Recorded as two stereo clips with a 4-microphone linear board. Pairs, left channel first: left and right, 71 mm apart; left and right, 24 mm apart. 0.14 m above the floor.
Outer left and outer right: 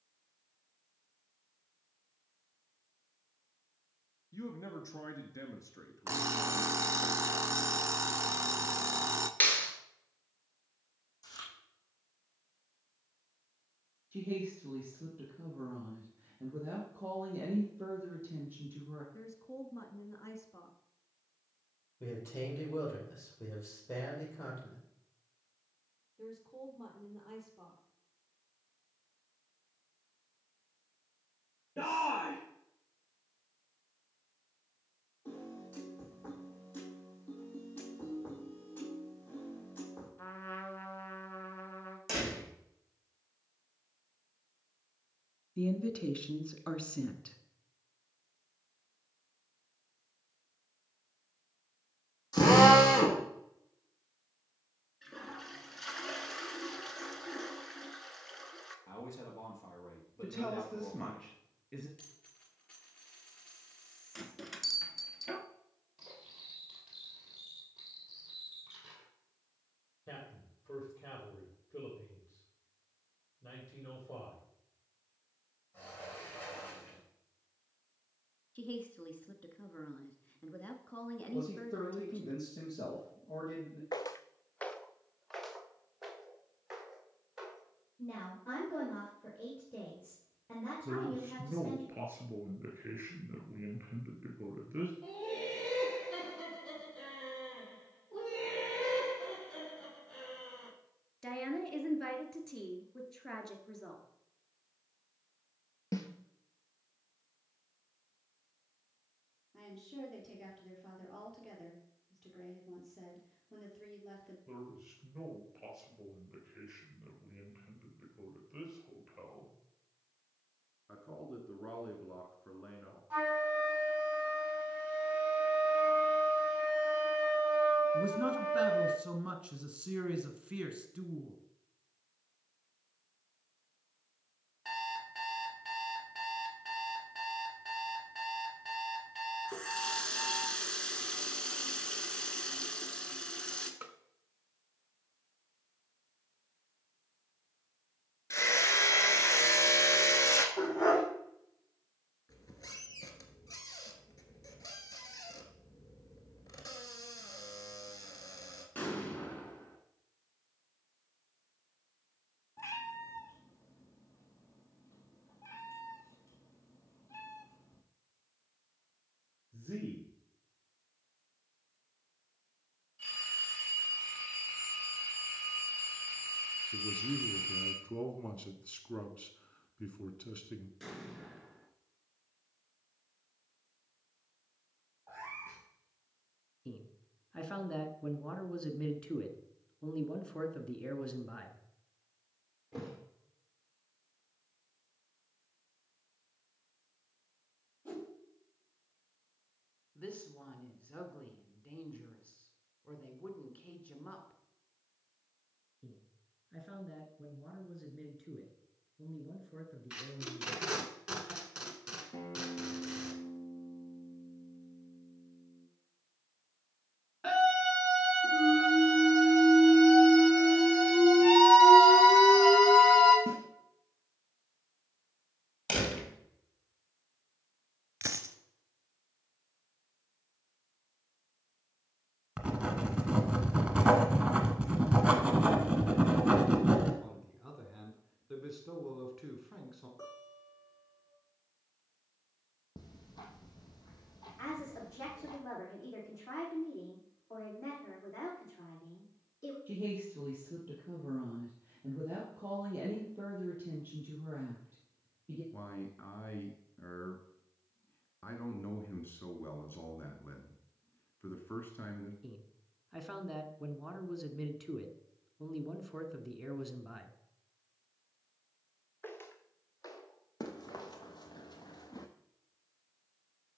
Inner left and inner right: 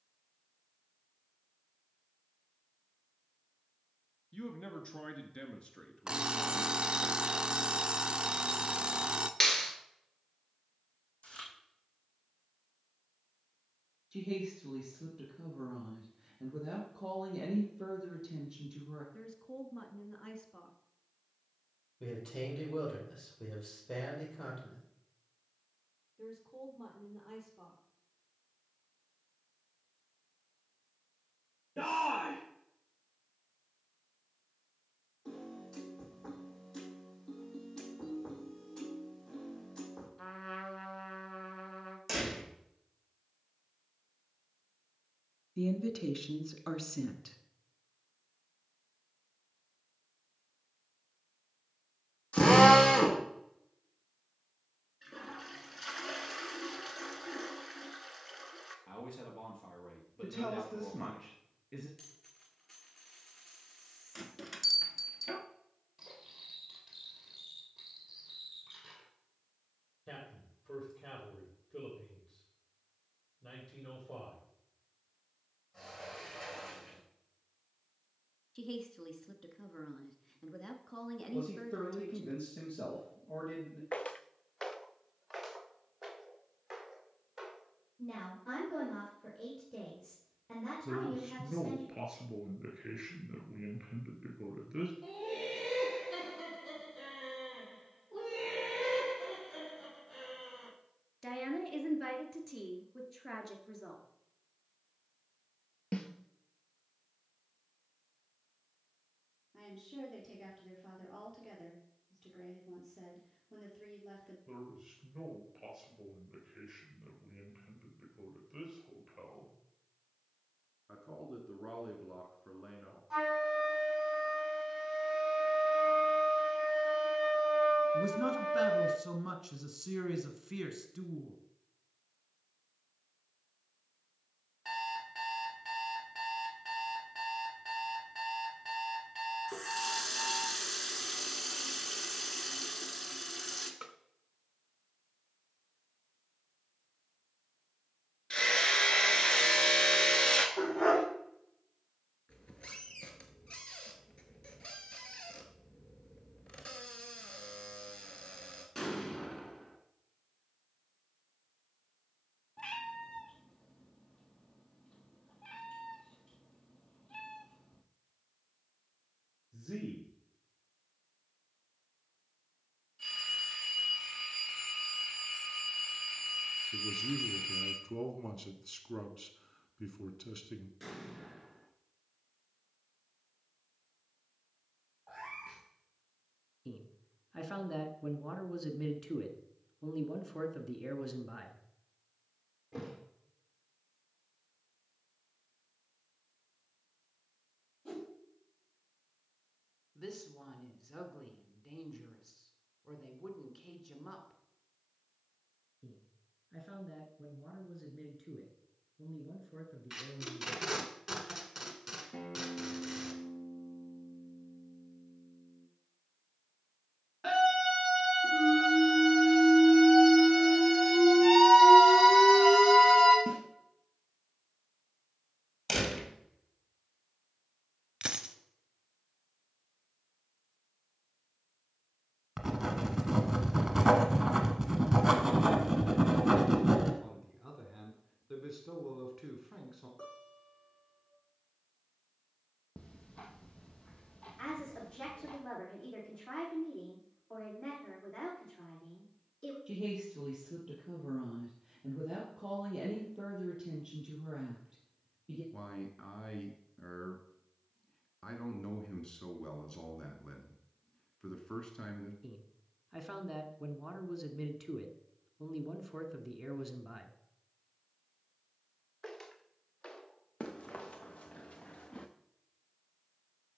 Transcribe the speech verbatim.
You have never tried to demonstrate with your partner. She hastily slipped a cover on it, and without calling any further attention to her There's cold mutton in the icebox. We have tamed a wilderness, we have spanned a continent. There's cold mutton in the icebox. Die! The invitations are sent. I always had a bonfire ready, but no Tell us doubt the this volcano. much. Is it Captain, first Cavalry, Philippines, nineteen oh five. She hastily slipped a cover on it, and without calling any Was he further thoroughly attention convinced himself, or did... Now, I'm going off for eight days, and that time you have to spend... There's no possible indication that we intended to go to this... Diana is invited to tea with tragic result. I am sure they take after their father altogether, Mister Gray had once said, when the three left the... There is no possible indication that we intended to go to this hotel. I called it the Raleigh block for Leno. It was not a battle so much as a series of fierce duels. Z. It was usual to have twelve months at the Scrubs before testing. I found that when water was admitted to it, only one-fourth of the air was imbibed. This one is ugly and dangerous, or they wouldn't cage him up. I found that when water was admitted to it, only one-fourth of the air was imbibed. On the other hand, the bestowal of two francs on... As this objectionable lover had either contrived a meeting, or had met her without contriving, it... She hastily slipped a cover on it, and without calling any further attention to her act, began... Why, I, er, I don't know him so well as all that, Letty. For the first time this... I found that when water was admitted to it, only one-fourth of the air was imbibed.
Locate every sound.
4.3 s a man speaking: 50° left (ahead or behind), 1.6 m
6.1 s an alarm clock: 40° right (ahead or behind), 0.5 m
9.4 s a clap: 25° left (ahead or behind), 1.7 m
11.2 s chewing: 65° left (ahead or behind), 2.5 m
14.1 s a woman speaking: 25° right (ahead or behind), 5 m
19.1 s a woman speaking: 45° left (ahead or behind), 1.4 m
22.0 s a man speaking: 40° left (ahead or behind), 4.5 m
26.2 s a woman speaking: centre (ahead or behind), 3.5 m
31.8 s a shout: 20° left (ahead or behind), 2.5 m
35.2 s a piano: 25° left (ahead or behind), 4.5 m
40.2 s a trumpet: 30° left (ahead or behind), 1.1 m
42.1 s a door slam: 5° right (ahead or behind), 6.5 m
45.6 s a woman speaking: 15° left (ahead or behind), 1.1 m
52.3 s a drill: 70° left (ahead or behind), 3 m
55.0 s a toilet flushing: 5° left (ahead or behind), 1.0 m
58.9 s a man speaking: 45° left (ahead or behind), 3 m
60.2 s a woman speaking: 10° left (ahead or behind), 2.5 m
62.0 s a dropped coin: 20° left (ahead or behind), 5.5 m
64.2 s a bell: centre (ahead or behind), 0.9 m
66.0 s cutlery clinking: 15° right (ahead or behind), 2.5 m
70.1 s a man speaking: 35° left (ahead or behind), 6 m
75.7 s a sliding door: 25° left (ahead or behind), 4.5 m
78.5 s a woman speaking: 20° left (ahead or behind), 1.3 m
81.3 s a man speaking: 65° left (ahead or behind), 3 m
83.9 s footsteps: 65° left (ahead or behind), 0.5 m; by 87.6 s 10° right (ahead or behind), 3 m
88.0 s a woman speaking: 30° left (ahead or behind), 3 m
90.8 s a man speaking: 30° right (ahead or behind), 2.5 m
95.0 s laughter: 15° left (ahead or behind), 5 m
101.2 s a woman speaking: 5° left (ahead or behind), 2 m
105.9 s a snare drum: 50° left (ahead or behind), 1.2 m
109.5 s a woman speaking: centre (ahead or behind), 2.5 m
114.5 s a man speaking: 10° right (ahead or behind), 3.5 m
120.9 s a man speaking: 15° left (ahead or behind), 1.6 m
123.1 s a flute: 20° right (ahead or behind), 6 m
127.9 s a man speaking: 15° right (ahead or behind), 1.3 m
134.7 s an alarm clock: 5° right (ahead or behind), 1.8 m
139.5 s a running tap: 15° left (ahead or behind), 0.9 m
143.8 s a snare drum: 20° right (ahead or behind), 0.9 m
148.3 s hammering: 40° left (ahead or behind), 1.1 m
150.6 s a dog barking: 55° left (ahead or behind), 6 m
152.3 s a squeak: 60° left (ahead or behind), 1.3 m
158.8 s an explosion: 25° left (ahead or behind), 1.7 m
162.6 s a cat meowing: 45° left (ahead or behind), 1.0 m
169.5 s a man speaking: 30° right (ahead or behind), 5.5 m
173.0 s a phone ringing: 20° left (ahead or behind), 3 m
176.7 s a man speaking: 20° left (ahead or behind), 1.0 m
180.8 s an explosion: centre (ahead or behind), 2 m
185.1 s a cat meowing: 30° right (ahead or behind), 4 m
186.7 s a man speaking: 15° left (ahead or behind), 1.3 m
192.7 s a thud: centre (ahead or behind), 3.5 m
197.8 s a whoosh: 25° left (ahead or behind), 4.5 m
199.9 s a woman speaking: 20° left (ahead or behind), 1.6 m
205.8 s a man speaking: 5° left (ahead or behind), 2 m
209.9 s tape being pulled: 15° right (ahead or behind), 1.3 m
212.1 s a guitar: 60° left (ahead or behind), 1.9 m
217.2 s a scream: 15° left (ahead or behind), 1.7 m
223.3 s a snare drum: 30° right (ahead or behind), 2.5 m
225.7 s a door slam: 20° left (ahead or behind), 2 m
228.0 s a dropped coin: 40° right (ahead or behind), 0.7 m
232.4 s writing: 10° right (ahead or behind), 1.3 m
237.0 s a man speaking: 5° right (ahead or behind), 1.3 m
240.0 s a guitar: 50° left (ahead or behind), 6 m
242.8 s ticking: 75° left (ahead or behind), 1.7 m
244.4 s a woman speaking: 50° left (ahead or behind), 6 m
249.7 s a woman speaking: 25° right (ahead or behind), 5 m
255.5 s a man speaking: 30° left (ahead or behind), 1.2 m
262.2 s a man speaking: centre (ahead or behind), 1.1 m
269.0 s footsteps: 30° left (ahead or behind), 1.3 m; by 271.1 s 75° left (ahead or behind), 2.5 m
270.4 s running footsteps: 60° left (ahead or behind), 2 m; by 272.1 s 55° left (ahead or behind), 1.3 m